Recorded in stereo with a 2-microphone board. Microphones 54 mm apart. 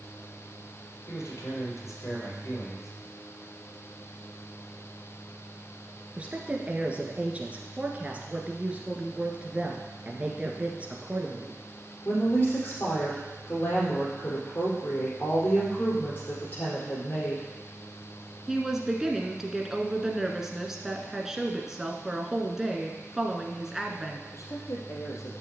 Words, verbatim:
He was determined to spare my feelings. Prospective heirs of agents forecast what the use will be worth to them and make their bids accordingly. When the lease expired, the landlord could appropriate all the improvements that the tenant had made. He was beginning to get over the nervousness that had showed itself for a whole day following his advent. Prospective heirs of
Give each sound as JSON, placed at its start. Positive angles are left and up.
{"t": 1.1, "sound": "a man speaking", "side_deg": 65, "distance_m": 4.0}
{"t": 6.2, "sound": "a woman speaking", "side_deg": -25, "distance_m": 2.0}
{"t": 12.1, "sound": "a woman speaking", "side_deg": 40, "distance_m": 5.0}
{"t": 18.5, "sound": "a woman speaking", "side_deg": -10, "distance_m": 1.4}
{"t": 24.3, "sound": "a woman speaking", "side_deg": 70, "distance_m": 3.0}